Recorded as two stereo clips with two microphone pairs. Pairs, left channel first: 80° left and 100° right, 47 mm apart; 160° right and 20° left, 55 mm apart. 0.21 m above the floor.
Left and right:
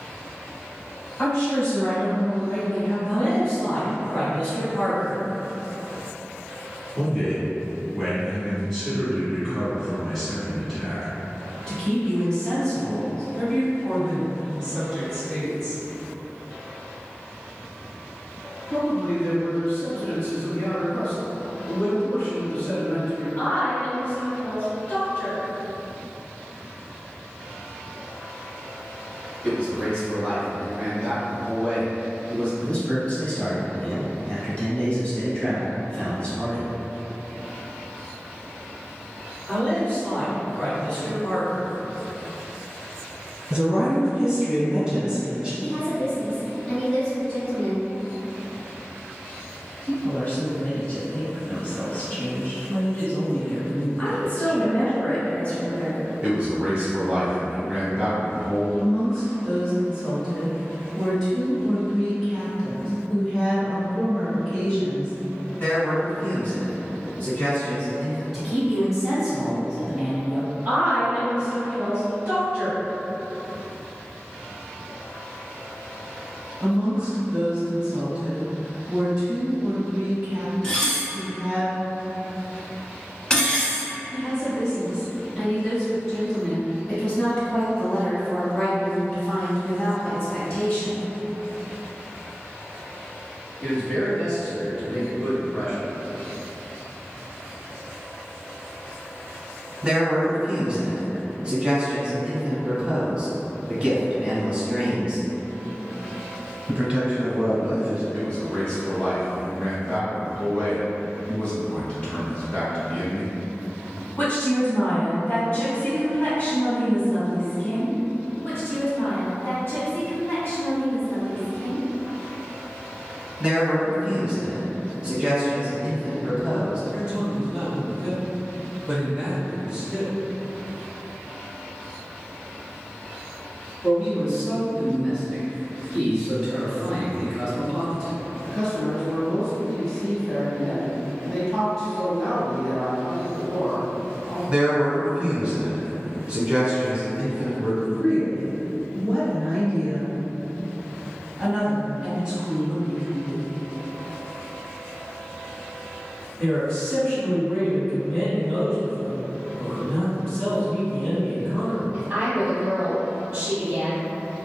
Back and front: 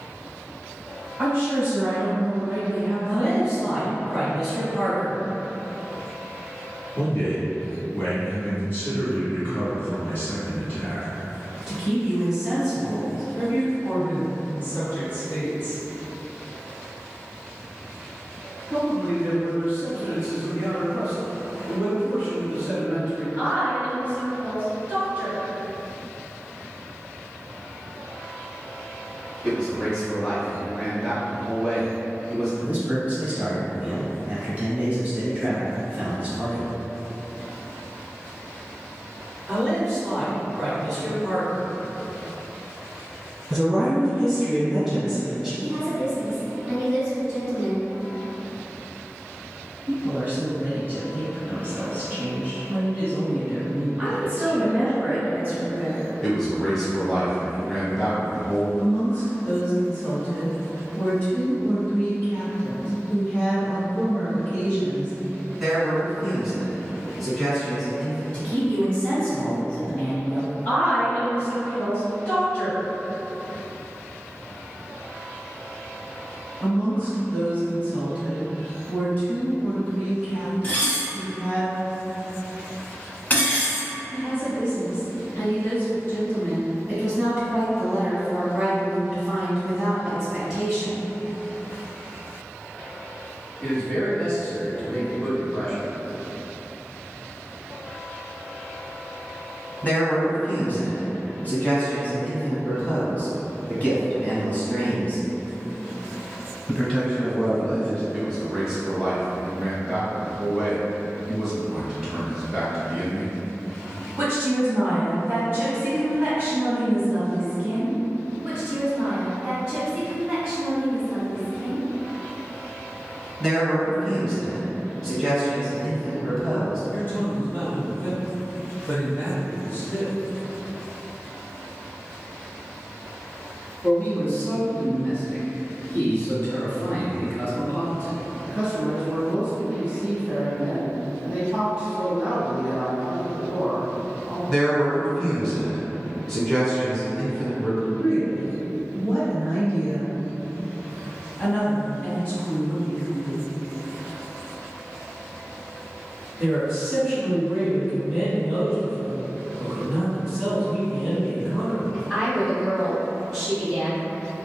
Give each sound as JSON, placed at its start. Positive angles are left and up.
{"t": 1.2, "sound": "a woman speaking", "azimuth_deg": 60, "distance_m": 1.1}
{"t": 3.1, "sound": "a man speaking", "azimuth_deg": 90, "distance_m": 1.3}
{"t": 7.0, "sound": "a man speaking", "azimuth_deg": 165, "distance_m": 1.6}
{"t": 11.7, "sound": "a man speaking", "azimuth_deg": 90, "distance_m": 1.0}
{"t": 13.4, "sound": "a woman speaking", "azimuth_deg": 150, "distance_m": 2.0}
{"t": 18.7, "sound": "a man speaking", "azimuth_deg": 90, "distance_m": 1.4}
{"t": 23.4, "sound": "a woman speaking", "azimuth_deg": 60, "distance_m": 1.5}
{"t": 29.4, "sound": "a man speaking", "azimuth_deg": 130, "distance_m": 1.9}
{"t": 32.6, "sound": "a man speaking", "azimuth_deg": 50, "distance_m": 1.1}
{"t": 39.5, "sound": "a man speaking", "azimuth_deg": 120, "distance_m": 1.6}
{"t": 43.5, "sound": "a woman speaking", "azimuth_deg": -55, "distance_m": 1.5}
{"t": 45.6, "sound": "a woman speaking", "azimuth_deg": 95, "distance_m": 1.5}
{"t": 49.9, "sound": "a woman speaking", "azimuth_deg": 50, "distance_m": 1.9}
{"t": 54.0, "sound": "a woman speaking", "azimuth_deg": 65, "distance_m": 1.3}
{"t": 56.2, "sound": "a man speaking", "azimuth_deg": -85, "distance_m": 1.2}
{"t": 58.8, "sound": "a woman speaking", "azimuth_deg": 155, "distance_m": 1.7}
{"t": 65.6, "sound": "a man speaking", "azimuth_deg": 110, "distance_m": 1.9}
{"t": 68.3, "sound": "a man speaking", "azimuth_deg": 180, "distance_m": 1.2}
{"t": 70.7, "sound": "a woman speaking", "azimuth_deg": -135, "distance_m": 1.1}
{"t": 76.6, "sound": "a woman speaking", "azimuth_deg": -140, "distance_m": 1.3}
{"t": 80.6, "sound": "dishes clattering", "azimuth_deg": 150, "distance_m": 1.1}
{"t": 84.1, "sound": "a woman speaking", "azimuth_deg": 170, "distance_m": 1.8}
{"t": 86.9, "sound": "a woman speaking", "azimuth_deg": 90, "distance_m": 1.2}
{"t": 93.6, "sound": "a man speaking", "azimuth_deg": 150, "distance_m": 1.7}
{"t": 99.8, "sound": "a man speaking", "azimuth_deg": -145, "distance_m": 1.2}
{"t": 106.7, "sound": "a man speaking", "azimuth_deg": -110, "distance_m": 1.1}
{"t": 108.1, "sound": "a man speaking", "azimuth_deg": 90, "distance_m": 1.1}
{"t": 114.2, "sound": "a woman speaking", "azimuth_deg": 60, "distance_m": 1.6}
{"t": 118.4, "sound": "a woman speaking", "azimuth_deg": 85, "distance_m": 1.6}
{"t": 123.4, "sound": "a man speaking", "azimuth_deg": -95, "distance_m": 1.6}
{"t": 126.9, "sound": "a man speaking", "azimuth_deg": -165, "distance_m": 1.5}
{"t": 133.8, "sound": "a man speaking", "azimuth_deg": 170, "distance_m": 1.9}
{"t": 138.4, "sound": "a man speaking", "azimuth_deg": 40, "distance_m": 1.1}
{"t": 144.5, "sound": "a man speaking", "azimuth_deg": -95, "distance_m": 1.0}
{"t": 147.9, "sound": "a woman speaking", "azimuth_deg": 155, "distance_m": 1.7}
{"t": 151.4, "sound": "a woman speaking", "azimuth_deg": -160, "distance_m": 1.6}
{"t": 156.4, "sound": "a man speaking", "azimuth_deg": 90, "distance_m": 1.5}
{"t": 161.9, "sound": "a woman speaking", "azimuth_deg": -75, "distance_m": 1.0}